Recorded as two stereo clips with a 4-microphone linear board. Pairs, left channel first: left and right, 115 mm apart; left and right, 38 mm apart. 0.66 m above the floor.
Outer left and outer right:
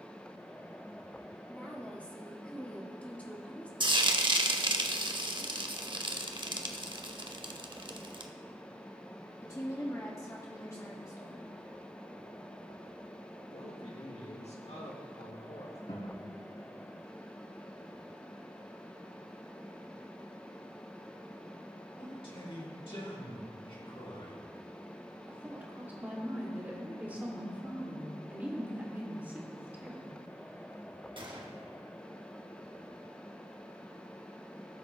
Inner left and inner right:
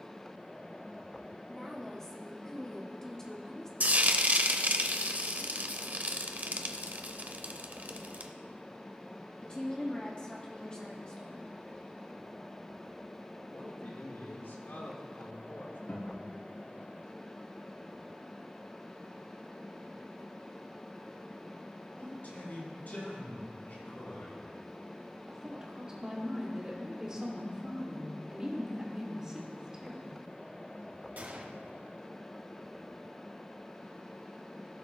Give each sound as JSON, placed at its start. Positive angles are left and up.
{"t": 1.5, "sound": "a woman speaking", "side_deg": 10, "distance_m": 1.6}
{"t": 3.8, "sound": "frying", "side_deg": -40, "distance_m": 0.6}
{"t": 9.4, "sound": "a woman speaking", "side_deg": 30, "distance_m": 1.3}
{"t": 13.5, "sound": "a man speaking", "side_deg": 65, "distance_m": 1.6}
{"t": 15.9, "sound": "a guitar", "side_deg": 70, "distance_m": 3.0}
{"t": 22.0, "sound": "a man speaking", "side_deg": 55, "distance_m": 3.0}
{"t": 25.3, "sound": "a woman speaking", "side_deg": -15, "distance_m": 2.0}
{"t": 31.2, "sound": "a gunshot", "side_deg": -45, "distance_m": 1.0}